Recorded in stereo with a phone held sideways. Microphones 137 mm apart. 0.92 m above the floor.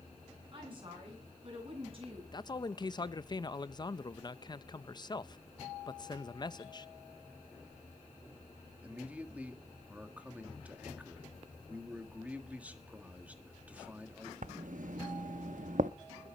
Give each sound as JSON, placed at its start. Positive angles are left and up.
{"t": 0.5, "sound": "a woman speaking", "side_deg": -40, "distance_m": 9.5}
{"t": 2.3, "sound": "a man speaking", "side_deg": 30, "distance_m": 0.6}
{"t": 8.8, "sound": "a man speaking", "side_deg": -10, "distance_m": 1.7}
{"t": 14.4, "sound": "writing", "side_deg": -70, "distance_m": 0.5}